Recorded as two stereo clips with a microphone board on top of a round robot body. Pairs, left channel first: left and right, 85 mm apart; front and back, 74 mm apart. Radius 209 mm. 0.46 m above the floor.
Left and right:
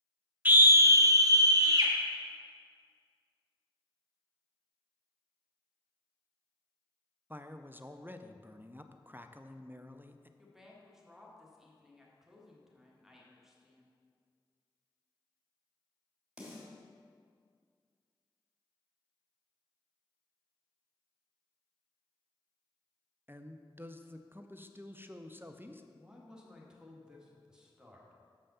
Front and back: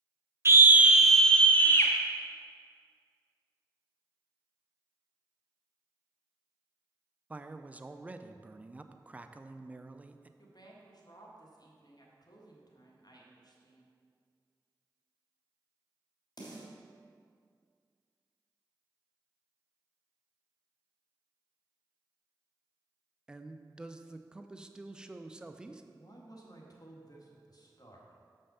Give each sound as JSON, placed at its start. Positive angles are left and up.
{"t": 0.5, "sound": "a scream", "azimuth_deg": -150, "distance_m": 0.9}
{"t": 7.3, "sound": "a man speaking", "azimuth_deg": -130, "distance_m": 0.7}
{"t": 10.4, "sound": "a woman speaking", "azimuth_deg": -5, "distance_m": 1.7}
{"t": 16.4, "sound": "a snare drum", "azimuth_deg": -10, "distance_m": 3.0}
{"t": 23.3, "sound": "a man speaking", "azimuth_deg": -115, "distance_m": 0.8}
{"t": 25.9, "sound": "a man speaking", "azimuth_deg": -10, "distance_m": 1.7}